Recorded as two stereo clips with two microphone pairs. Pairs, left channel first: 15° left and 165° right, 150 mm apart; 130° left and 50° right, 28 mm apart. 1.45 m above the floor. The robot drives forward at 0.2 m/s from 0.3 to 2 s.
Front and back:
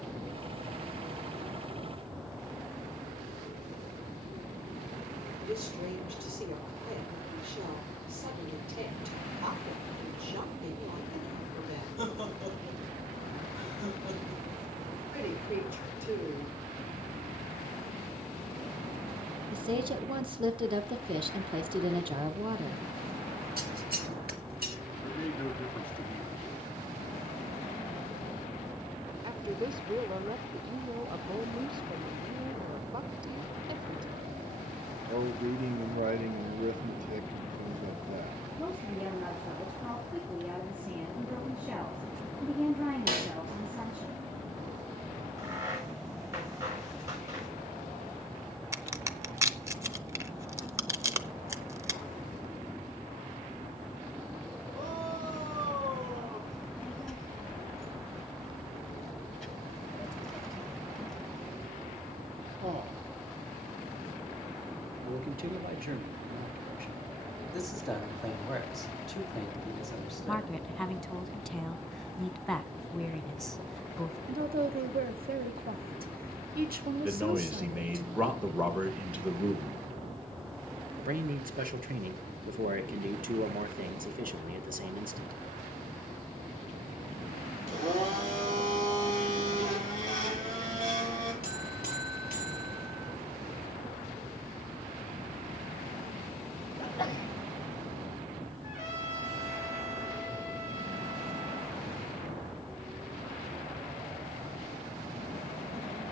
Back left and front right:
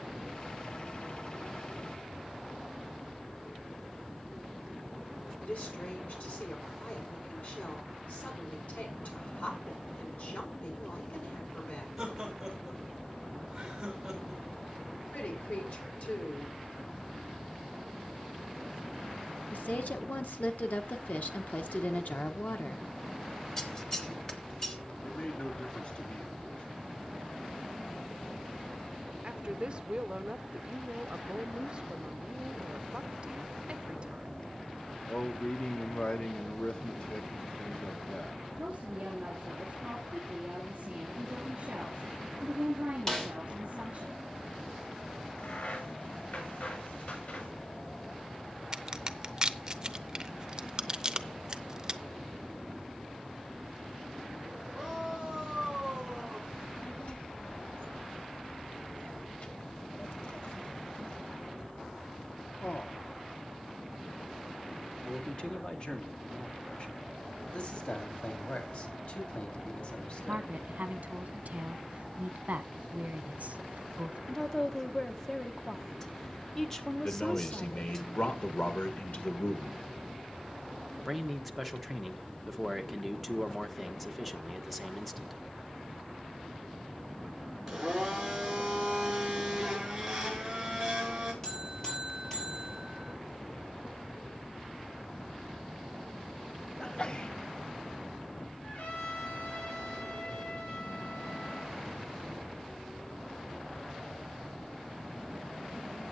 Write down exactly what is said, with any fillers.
It is strange to see a quiet shell suddenly take to hopping and jumping like an acrobat. Pretty creature, too. The sage at once lifted up the fish and placed it in a jar of water. It made no difference to me. After this, we'll learn up the email a bull moose from a mule or a buck deer every time. Oh, reading and writing and arithmetic and things like that. Most of the young mudflowers crawled quickly out of the sand and built in shells and began drying themselves in the sunshine. Continue my journey in that direction. This is done in plain words, too plain to be misunderstood. Margaret, having told her tale, leaned back with weariness. Both although they were very quiet, each one was the so noise silent. He made brought the robber into the room. The brain needs special training before it can do two or more things efficiently at the same instant.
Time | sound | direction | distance
5.4 | a woman speaking | 150° left | 5 m
12.0 | laughter | 120° right | 6 m
15.1 | a woman speaking | 120° left | 4 m
19.5 | a woman speaking | 140° left | 1.2 m
23.6 | scissors | 165° right | 1.5 m
25.0 | a man speaking | 95° left | 3 m
29.2 | a woman speaking | 105° right | 0.6 m
35.1 | a man speaking | 175° left | 0.8 m
38.6 | a woman speaking | 85° right | 3 m
43.1 | a snare drum | 155° right | 1.8 m
45.4 | a crack | 125° left | 7 m
48.7 | a crack | 100° right | 0.7 m
54.7 | a shout | 140° right | 4 m
56.5 | a child speaking | 105° left | 1.8 m
62.6 | a man speaking | 160° left | 1.1 m
65.0 | a man speaking | 175° right | 1.8 m
67.5 | a man speaking | 105° left | 3 m
70.3 | a woman speaking | 70° right | 0.9 m
74.3 | a woman speaking | 155° right | 1.1 m
77.0 | a man speaking | 115° left | 1.5 m
81.0 | a man speaking | 145° right | 1.1 m
87.7 | a blender | 130° right | 6 m
91.4 | a buzzer | 155° right | 5 m
96.8 | a sneeze | 75° left | 0.7 m
98.6 | a trumpet | 125° left | 6 m